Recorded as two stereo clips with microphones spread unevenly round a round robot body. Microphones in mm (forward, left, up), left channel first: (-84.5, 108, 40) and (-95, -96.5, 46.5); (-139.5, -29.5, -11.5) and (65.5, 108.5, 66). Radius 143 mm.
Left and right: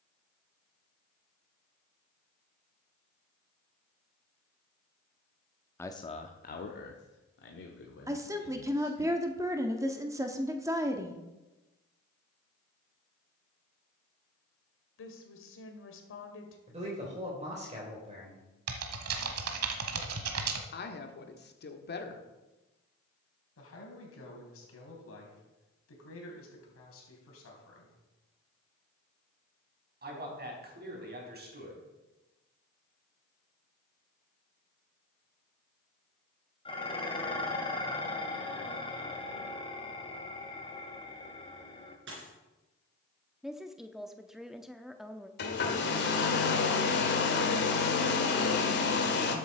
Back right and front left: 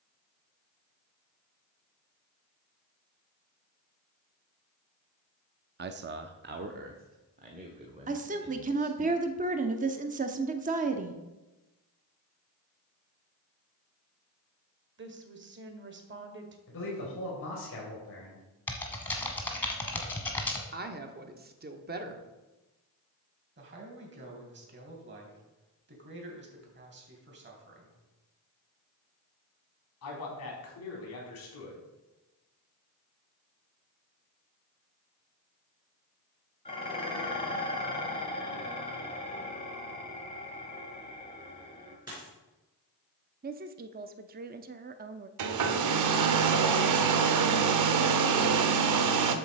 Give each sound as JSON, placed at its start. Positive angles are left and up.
{"t": 5.8, "sound": "a man speaking", "azimuth_deg": 35, "distance_m": 0.7}
{"t": 8.1, "sound": "a woman speaking", "azimuth_deg": -30, "distance_m": 0.9}
{"t": 15.0, "sound": "a woman speaking", "azimuth_deg": 85, "distance_m": 1.9}
{"t": 16.7, "sound": "a man speaking", "azimuth_deg": -145, "distance_m": 3.0}
{"t": 18.7, "sound": "typing on a keyboard", "azimuth_deg": -60, "distance_m": 1.0}
{"t": 20.7, "sound": "a woman speaking", "azimuth_deg": 90, "distance_m": 1.4}
{"t": 23.6, "sound": "a man speaking", "azimuth_deg": 85, "distance_m": 3.0}
{"t": 30.0, "sound": "a man speaking", "azimuth_deg": -130, "distance_m": 4.0}
{"t": 36.6, "sound": "dishes clattering", "azimuth_deg": 150, "distance_m": 2.5}
{"t": 42.1, "sound": "a dropped coin", "azimuth_deg": -45, "distance_m": 4.0}
{"t": 43.4, "sound": "a woman speaking", "azimuth_deg": -5, "distance_m": 0.7}
{"t": 45.4, "sound": "a hair dryer", "azimuth_deg": 50, "distance_m": 1.1}